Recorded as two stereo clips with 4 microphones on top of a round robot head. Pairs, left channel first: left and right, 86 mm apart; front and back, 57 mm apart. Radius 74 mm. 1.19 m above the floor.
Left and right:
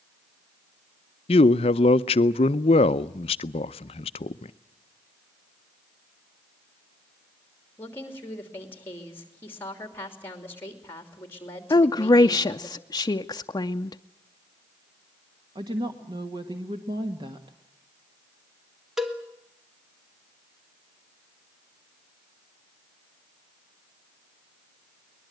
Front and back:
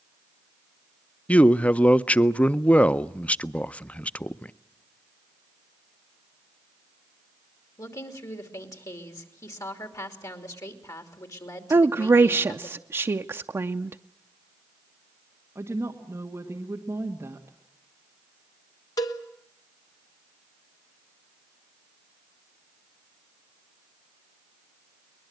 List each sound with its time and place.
1.3 s a man speaking: 65° left, 0.6 m
7.8 s a woman speaking: 20° left, 3 m
11.7 s a woman speaking: 135° left, 0.6 m
15.6 s a woman speaking: 125° right, 1.6 m
19.0 s a cowbell: 5° right, 1.6 m